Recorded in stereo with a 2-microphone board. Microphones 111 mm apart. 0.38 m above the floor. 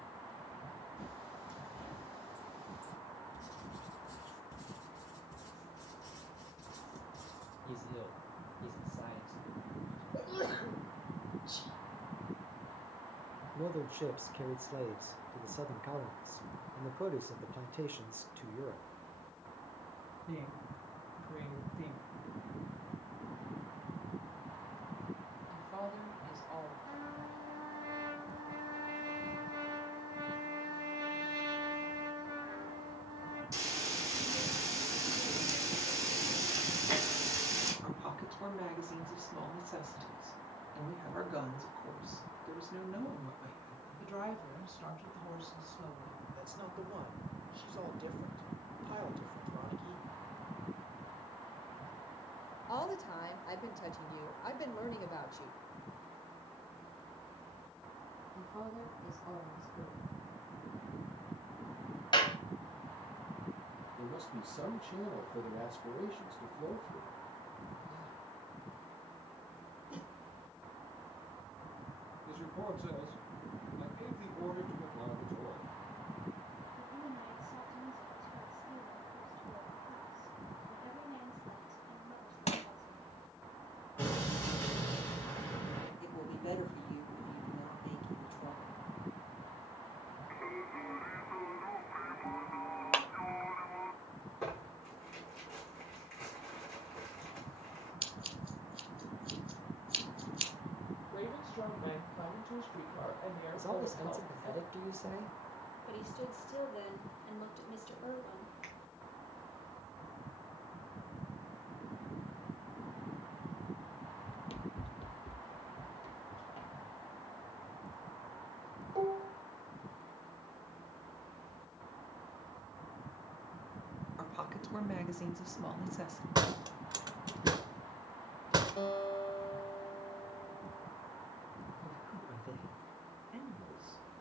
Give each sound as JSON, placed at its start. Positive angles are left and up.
{"t": 1.0, "sound": "a bird", "side_deg": -10, "distance_m": 5.5}
{"t": 3.3, "sound": "writing", "side_deg": 30, "distance_m": 3.0}
{"t": 7.7, "sound": "a man speaking", "side_deg": 35, "distance_m": 1.2}
{"t": 10.1, "sound": "a sneeze", "side_deg": 40, "distance_m": 1.4}
{"t": 11.5, "sound": "whispering", "side_deg": 40, "distance_m": 2.0}
{"t": 13.6, "sound": "a man speaking", "side_deg": -20, "distance_m": 0.8}
{"t": 20.3, "sound": "a woman speaking", "side_deg": 0, "distance_m": 5.0}
{"t": 25.5, "sound": "a woman speaking", "side_deg": 0, "distance_m": 2.0}
{"t": 26.9, "sound": "a trumpet", "side_deg": -30, "distance_m": 4.5}
{"t": 33.5, "sound": "frying", "side_deg": -30, "distance_m": 3.0}
{"t": 37.8, "sound": "a woman speaking", "side_deg": -15, "distance_m": 5.0}
{"t": 44.0, "sound": "a woman speaking", "side_deg": 5, "distance_m": 4.5}
{"t": 46.4, "sound": "a man speaking", "side_deg": -45, "distance_m": 1.4}
{"t": 52.7, "sound": "a woman speaking", "side_deg": 30, "distance_m": 0.9}
{"t": 58.3, "sound": "a woman speaking", "side_deg": 5, "distance_m": 4.5}
{"t": 62.1, "sound": "a clap", "side_deg": 40, "distance_m": 1.8}
{"t": 64.0, "sound": "a man speaking", "side_deg": -5, "distance_m": 5.5}
{"t": 69.9, "sound": "a whoosh", "side_deg": -10, "distance_m": 1.0}
{"t": 72.3, "sound": "a man speaking", "side_deg": -15, "distance_m": 4.0}
{"t": 76.8, "sound": "a woman speaking", "side_deg": -35, "distance_m": 5.0}
{"t": 82.5, "sound": "crushing", "side_deg": 70, "distance_m": 1.2}
{"t": 84.0, "sound": "an explosion", "side_deg": 15, "distance_m": 4.0}
{"t": 86.0, "sound": "a woman speaking", "side_deg": 50, "distance_m": 3.0}
{"t": 90.3, "sound": "singing", "side_deg": 5, "distance_m": 0.8}
{"t": 92.9, "sound": "a clap", "side_deg": 10, "distance_m": 0.9}
{"t": 94.4, "sound": "tearing paper", "side_deg": 5, "distance_m": 6.0}
{"t": 98.0, "sound": "scissors", "side_deg": -55, "distance_m": 1.7}
{"t": 101.1, "sound": "a woman speaking", "side_deg": 40, "distance_m": 1.6}
{"t": 103.5, "sound": "a man speaking", "side_deg": -20, "distance_m": 1.2}
{"t": 105.9, "sound": "a woman speaking", "side_deg": 65, "distance_m": 3.5}
{"t": 108.6, "sound": "a finger snap", "side_deg": -5, "distance_m": 3.5}
{"t": 114.3, "sound": "running footsteps", "side_deg": 55, "distance_m": 0.5}
{"t": 119.0, "sound": "dishes clattering", "side_deg": -40, "distance_m": 0.9}
{"t": 124.2, "sound": "a woman speaking", "side_deg": 5, "distance_m": 1.3}
{"t": 126.3, "sound": "a door slam", "side_deg": -35, "distance_m": 0.6}
{"t": 128.8, "sound": "a guitar", "side_deg": 45, "distance_m": 0.7}
{"t": 131.8, "sound": "a man speaking", "side_deg": -10, "distance_m": 1.3}